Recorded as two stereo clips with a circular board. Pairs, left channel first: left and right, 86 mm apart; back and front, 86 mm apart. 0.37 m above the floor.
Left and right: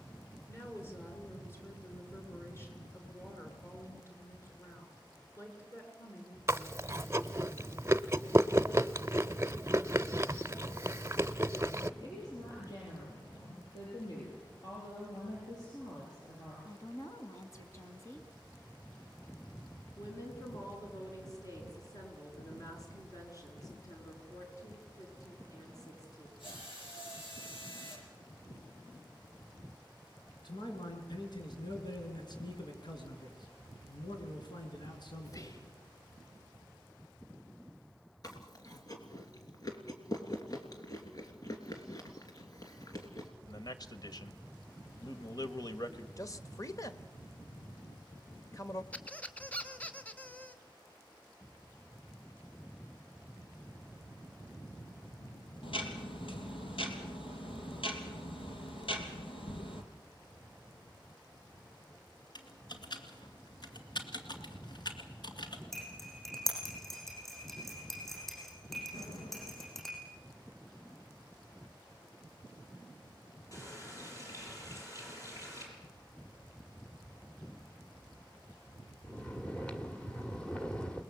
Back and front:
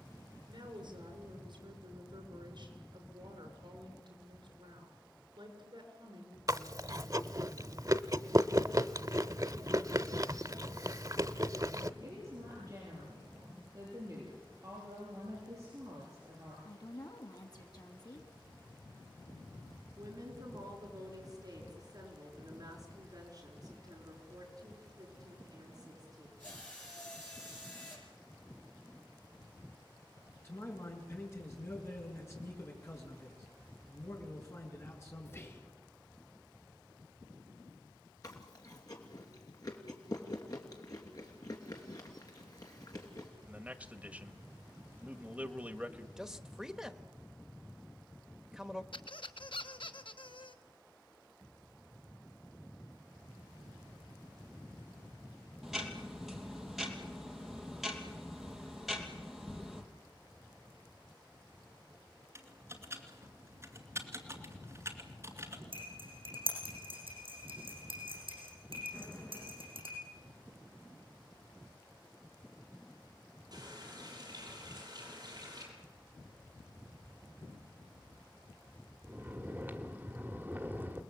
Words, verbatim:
Now Uzziah was heard the reverberation of water falling into the ground, like that humming. It is not general that the Duke, although one of the smallest of our I don't know, answered Jonesy. Women from all the voting states assembled in a mass convention September fourteenth, fifteenth, and sixteenth. To my mind, Pennington is no better than that sneak-a-bit cousin of his. Morgan will find it out someday. In the next edition, Newton liberally recognized. Just free them. Commodore.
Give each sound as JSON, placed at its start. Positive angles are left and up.
{"t": 0.5, "sound": "a woman speaking", "azimuth_deg": 30, "distance_m": 6.0}
{"t": 6.5, "sound": "chewing", "azimuth_deg": -35, "distance_m": 0.7}
{"t": 12.0, "sound": "a woman speaking", "azimuth_deg": 55, "distance_m": 8.0}
{"t": 16.6, "sound": "a woman speaking", "azimuth_deg": 140, "distance_m": 3.5}
{"t": 20.0, "sound": "a woman speaking", "azimuth_deg": 45, "distance_m": 6.0}
{"t": 26.4, "sound": "a drill", "azimuth_deg": 105, "distance_m": 10.0}
{"t": 30.4, "sound": "a man speaking", "azimuth_deg": 120, "distance_m": 5.0}
{"t": 35.2, "sound": "whispering", "azimuth_deg": 125, "distance_m": 1.6}
{"t": 38.2, "sound": "chewing", "azimuth_deg": 135, "distance_m": 3.0}
{"t": 43.5, "sound": "a man speaking", "azimuth_deg": 70, "distance_m": 1.4}
{"t": 46.2, "sound": "a man speaking", "azimuth_deg": 80, "distance_m": 1.0}
{"t": 48.9, "sound": "a squeak", "azimuth_deg": 165, "distance_m": 1.2}
{"t": 55.6, "sound": "ticking", "azimuth_deg": 85, "distance_m": 3.0}
{"t": 62.4, "sound": "typing on a keyboard", "azimuth_deg": 60, "distance_m": 2.5}
{"t": 65.7, "sound": "cutlery clinking", "azimuth_deg": 5, "distance_m": 7.5}
{"t": 68.9, "sound": "an explosion", "azimuth_deg": 110, "distance_m": 3.5}
{"t": 73.5, "sound": "a running tap", "azimuth_deg": 40, "distance_m": 7.0}
{"t": 79.0, "sound": "snoring", "azimuth_deg": 30, "distance_m": 1.4}